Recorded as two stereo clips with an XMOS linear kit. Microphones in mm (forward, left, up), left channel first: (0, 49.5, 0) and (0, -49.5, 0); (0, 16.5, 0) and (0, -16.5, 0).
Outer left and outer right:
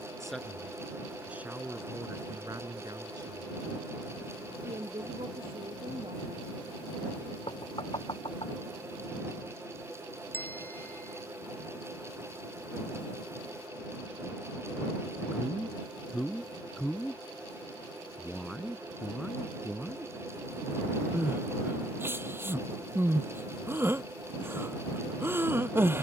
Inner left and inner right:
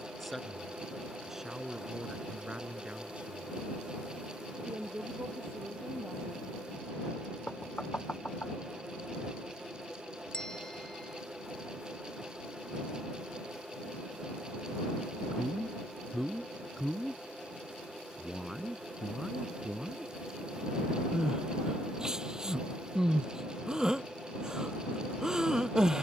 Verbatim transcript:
Suddenly, a shower of mortar came rattling down the tunnel. The invisible facility muttered. Who? Who? Who? Why? Why? Why? Mm. Mm.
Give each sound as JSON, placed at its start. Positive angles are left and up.
{"t": 0.2, "sound": "a man speaking", "side_deg": 5}
{"t": 4.6, "sound": "a woman speaking", "side_deg": -65}
{"t": 7.5, "sound": "knocking", "side_deg": 55}
{"t": 10.3, "sound": "a bell", "side_deg": 20}
{"t": 15.3, "sound": "a man speaking", "side_deg": 0}
{"t": 21.1, "sound": "crying", "side_deg": -20}